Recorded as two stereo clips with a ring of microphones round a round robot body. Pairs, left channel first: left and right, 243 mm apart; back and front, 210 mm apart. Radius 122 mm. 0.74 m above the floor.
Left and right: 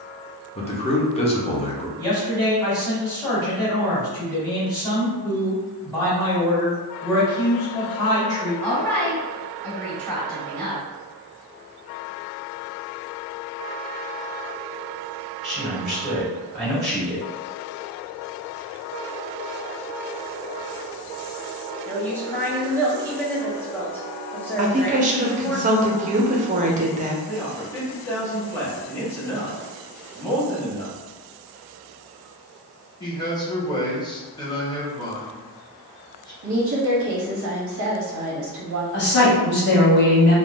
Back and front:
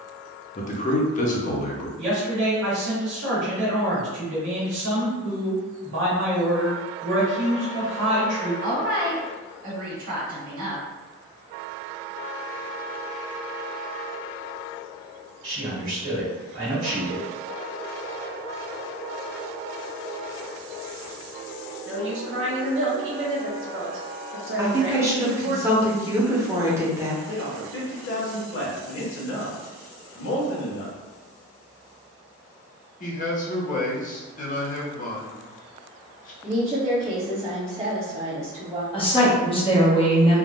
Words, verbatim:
But the crude physical labor... Yesterday, I sent a sergeant at arms to demand some who, by my order, were accused of high treason. All right, agreed Trot, jumping up. She understood. I know she did. No use crying in the milk, even if it's spilt. I think I should have consulted you before I did that. They offer fifty thousand plants, and it's enough. More than enough. He has her ways, and I have mine. In each of their cases, I am satisfied as to why... A sight was there awaiting them.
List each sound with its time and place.
0.6 s a man speaking: 145° left, 0.7 m
2.0 s a man speaking: 15° left, 1.9 m
8.6 s a woman speaking: 15° left, 1.9 m
15.4 s a man speaking: 10° left, 1.7 m
21.9 s a woman speaking: 10° left, 0.8 m
24.6 s a woman speaking: 65° right, 0.6 m
27.2 s a man speaking: 170° left, 1.2 m
33.0 s a man speaking: 155° left, 0.9 m
36.4 s a woman speaking: 75° right, 0.7 m
38.9 s a woman speaking: 120° left, 1.1 m